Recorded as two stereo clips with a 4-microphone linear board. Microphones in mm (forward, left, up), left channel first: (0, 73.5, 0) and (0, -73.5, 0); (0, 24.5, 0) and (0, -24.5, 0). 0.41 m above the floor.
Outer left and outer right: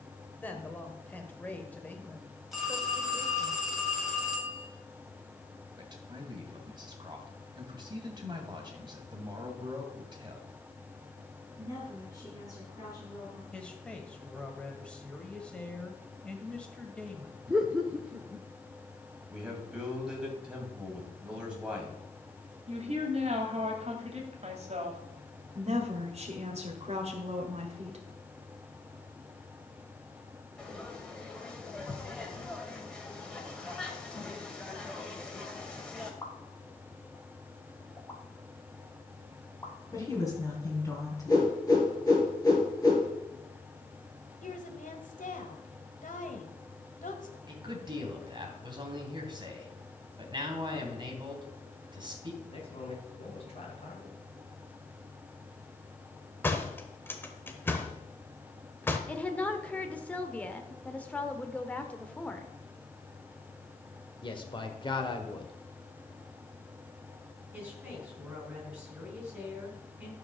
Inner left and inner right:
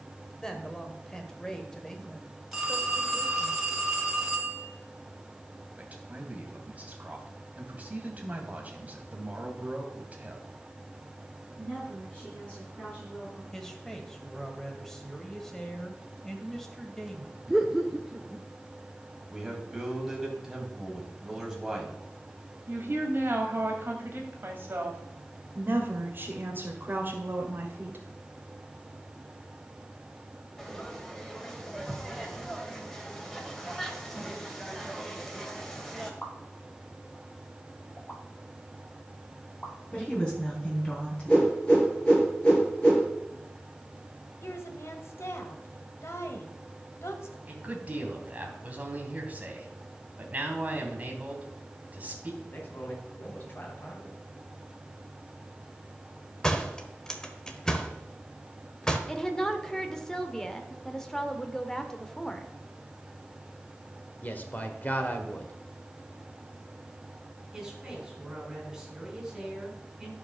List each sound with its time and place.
0.4 s a woman speaking: 10° left (ahead or behind), 1.5 m
2.5 s a phone ringing: centre (ahead or behind), 3 m
5.8 s a man speaking: 30° right (ahead or behind), 2.5 m
11.6 s a woman speaking: 25° left (ahead or behind), 3.5 m
13.5 s a man speaking: 5° left (ahead or behind), 1.8 m
17.5 s laughter: 5° right (ahead or behind), 1.0 m
19.3 s a man speaking: 5° right (ahead or behind), 3 m
22.7 s a woman speaking: 45° right (ahead or behind), 2.5 m
25.6 s a woman speaking: 45° right (ahead or behind), 1.9 m
30.6 s frying: 5° left (ahead or behind), 1.8 m
36.2 s a pop: 20° left (ahead or behind), 1.4 m
39.9 s a woman speaking: 20° left (ahead or behind), 4.5 m
41.3 s a whoosh: 25° left (ahead or behind), 5 m
44.4 s a woman speaking: 60° left (ahead or behind), 1.7 m
47.5 s a man speaking: 30° right (ahead or behind), 3 m
52.4 s a man speaking: 40° left (ahead or behind), 3 m
56.4 s a door slam: 15° left (ahead or behind), 1.1 m
59.1 s a woman speaking: 10° left (ahead or behind), 1.1 m
64.2 s a man speaking: 35° left (ahead or behind), 1.4 m
67.5 s a man speaking: 10° right (ahead or behind), 3.5 m